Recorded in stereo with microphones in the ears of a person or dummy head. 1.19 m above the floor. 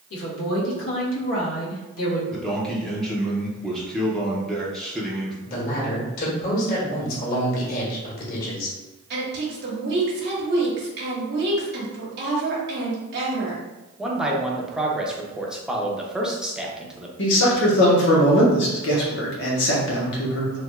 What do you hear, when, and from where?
0.1 s a woman speaking: 80° left, 1.3 m
2.3 s a man speaking: 5° left (ahead or behind), 0.5 m
5.5 s a man speaking: 50° left (ahead or behind), 1.7 m
9.1 s a woman speaking: 55° right (ahead or behind), 0.9 m
14.0 s a man speaking: 5° right (ahead or behind), 0.6 m
17.2 s a man speaking: 60° left (ahead or behind), 1.0 m